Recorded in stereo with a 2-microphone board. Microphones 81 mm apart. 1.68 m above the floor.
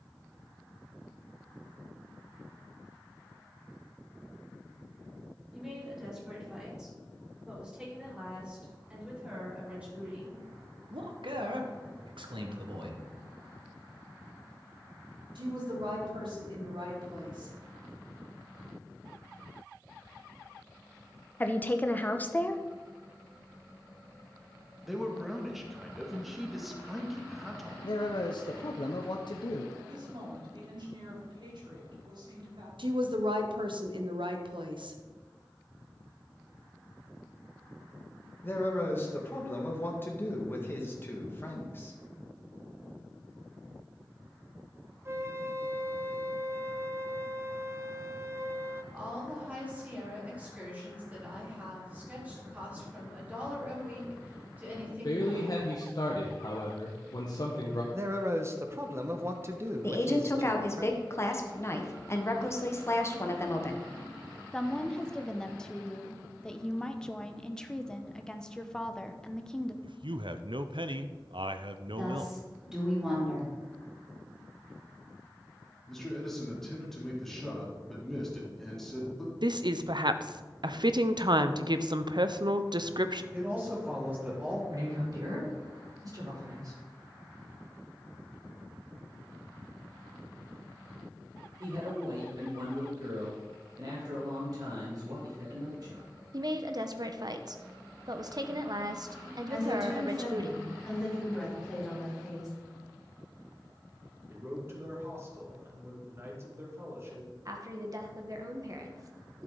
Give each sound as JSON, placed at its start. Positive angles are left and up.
{"t": 5.5, "sound": "a woman speaking", "side_deg": -5, "distance_m": 4.5}
{"t": 10.9, "sound": "a man speaking", "side_deg": -85, "distance_m": 1.5}
{"t": 15.3, "sound": "a woman speaking", "side_deg": -80, "distance_m": 4.5}
{"t": 21.4, "sound": "a woman speaking", "side_deg": 20, "distance_m": 0.7}
{"t": 24.8, "sound": "a man speaking", "side_deg": 0, "distance_m": 1.7}
{"t": 27.8, "sound": "a man speaking", "side_deg": 65, "distance_m": 0.8}
{"t": 29.8, "sound": "a woman speaking", "side_deg": -70, "distance_m": 4.5}
{"t": 32.8, "sound": "a woman speaking", "side_deg": -85, "distance_m": 1.2}
{"t": 38.4, "sound": "a man speaking", "side_deg": 25, "distance_m": 1.9}
{"t": 45.0, "sound": "a flute", "side_deg": -30, "distance_m": 0.7}
{"t": 48.9, "sound": "a woman speaking", "side_deg": -20, "distance_m": 4.0}
{"t": 55.0, "sound": "a man speaking", "side_deg": 50, "distance_m": 1.3}
{"t": 57.9, "sound": "a man speaking", "side_deg": -35, "distance_m": 1.0}
{"t": 59.8, "sound": "a woman speaking", "side_deg": 35, "distance_m": 1.3}
{"t": 64.5, "sound": "a woman speaking", "side_deg": 10, "distance_m": 0.9}
{"t": 69.8, "sound": "a man speaking", "side_deg": -85, "distance_m": 0.6}
{"t": 71.9, "sound": "a woman speaking", "side_deg": -5, "distance_m": 5.0}
{"t": 75.9, "sound": "a man speaking", "side_deg": 5, "distance_m": 3.0}
{"t": 79.4, "sound": "a woman speaking", "side_deg": -65, "distance_m": 0.6}
{"t": 83.3, "sound": "a man speaking", "side_deg": -25, "distance_m": 4.5}
{"t": 84.7, "sound": "a man speaking", "side_deg": -50, "distance_m": 5.0}
{"t": 91.6, "sound": "a man speaking", "side_deg": -55, "distance_m": 3.0}
{"t": 96.3, "sound": "a woman speaking", "side_deg": -55, "distance_m": 0.9}
{"t": 99.5, "sound": "a woman speaking", "side_deg": -5, "distance_m": 3.5}
{"t": 104.3, "sound": "a man speaking", "side_deg": -35, "distance_m": 2.5}
{"t": 107.5, "sound": "a woman speaking", "side_deg": -45, "distance_m": 1.3}